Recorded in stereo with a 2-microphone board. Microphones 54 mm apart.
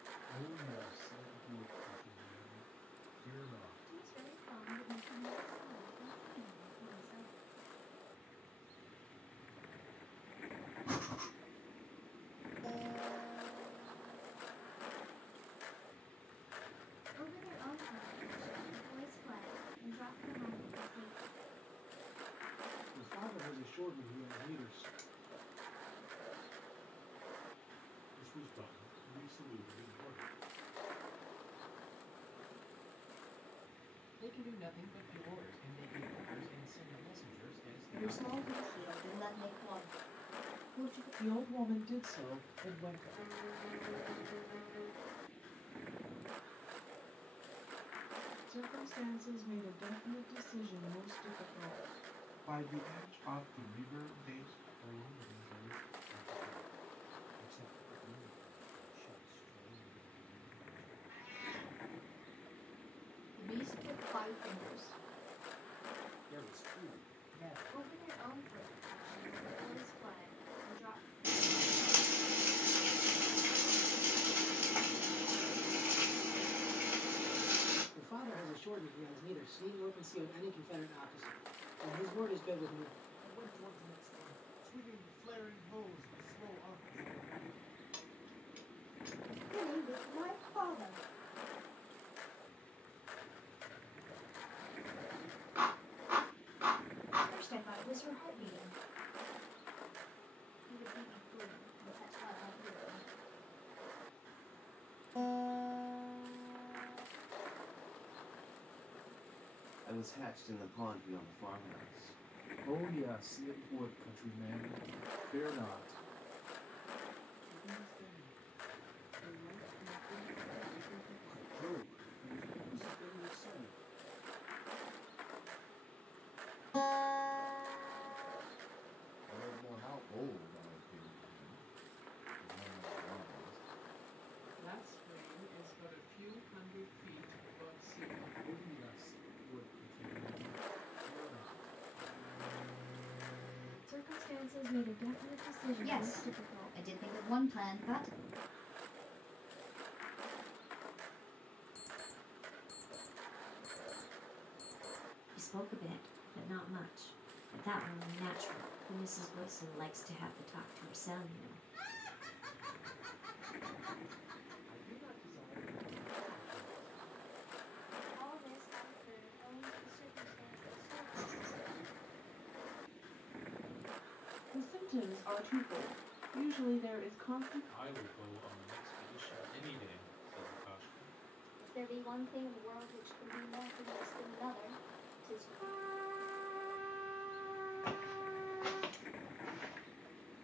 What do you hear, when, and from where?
0.3 s a man speaking: 15° right (ahead or behind), 2.5 m
3.9 s a woman speaking: 15° right (ahead or behind), 2 m
10.9 s breathing: 25° right (ahead or behind), 1.8 m
12.6 s a guitar: centre (ahead or behind), 1.6 m
17.2 s a woman speaking: 20° right (ahead or behind), 2.5 m
22.9 s a man speaking: 25° left (ahead or behind), 1.7 m
25.0 s cutlery clinking: 20° left (ahead or behind), 0.9 m
28.2 s a man speaking: 10° right (ahead or behind), 1.0 m
34.2 s a man speaking: 5° left (ahead or behind), 1.1 m
37.9 s a woman speaking: 20° left (ahead or behind), 1.5 m
39.6 s a woman speaking: 35° right (ahead or behind), 1.3 m
41.2 s a woman speaking: 10° left (ahead or behind), 1.3 m
43.1 s a violin: 20° left (ahead or behind), 1.0 m
48.5 s a woman speaking: 15° right (ahead or behind), 1.0 m
52.5 s a man speaking: 30° right (ahead or behind), 1.3 m
54.8 s a man speaking: 10° right (ahead or behind), 1.8 m
61.1 s a cat meowing: 35° right (ahead or behind), 1.4 m
63.4 s a woman speaking: 20° left (ahead or behind), 1.9 m
66.3 s a man speaking: 15° right (ahead or behind), 1.5 m
67.7 s a woman speaking: 5° right (ahead or behind), 1.8 m
71.2 s frying: 35° right (ahead or behind), 1.2 m
77.9 s a man speaking: 15° left (ahead or behind), 1.7 m
83.2 s a man speaking: centre (ahead or behind), 1.1 m
87.9 s keys jangling: 30° right (ahead or behind), 0.9 m
89.2 s a woman speaking: 15° right (ahead or behind), 1.3 m
95.5 s a clap: 40° right (ahead or behind), 1.2 m
97.3 s a woman speaking: 25° left (ahead or behind), 1.9 m
100.7 s a woman speaking: 5° left (ahead or behind), 1.1 m
105.2 s a guitar: 45° right (ahead or behind), 1.0 m
109.8 s a man speaking: 10° left (ahead or behind), 1.3 m
112.6 s a man speaking: 25° left (ahead or behind), 1.3 m
117.5 s a woman speaking: 20° right (ahead or behind), 1.8 m
121.2 s a man speaking: 10° right (ahead or behind), 1.4 m
126.7 s a guitar: 15° left (ahead or behind), 2.0 m
129.3 s a man speaking: 10° left (ahead or behind), 1.0 m
134.6 s a woman speaking: 45° right (ahead or behind), 1.5 m
138.4 s a man speaking: 10° left (ahead or behind), 1.9 m
142.0 s a microwave: 25° right (ahead or behind), 0.9 m
143.9 s a woman speaking: 15° right (ahead or behind), 1.6 m
145.8 s a woman speaking: 5° left (ahead or behind), 1.4 m
151.8 s an alarm clock: 15° left (ahead or behind), 0.6 m
155.4 s a woman speaking: centre (ahead or behind), 1.4 m
161.7 s laughter: 20° left (ahead or behind), 1.2 m
164.7 s a man speaking: 25° left (ahead or behind), 1.7 m
168.1 s a woman speaking: 25° left (ahead or behind), 1.3 m
171.1 s breathing: 75° right (ahead or behind), 0.7 m
174.5 s a woman speaking: 40° right (ahead or behind), 1.3 m
177.7 s a man speaking: 15° left (ahead or behind), 1.0 m
181.6 s a woman speaking: 25° right (ahead or behind), 1.6 m
185.6 s a trumpet: 20° right (ahead or behind), 1.1 m
187.8 s footsteps: 45° left (ahead or behind), 0.8 m; by 189.9 s 15° right (ahead or behind), 1.6 m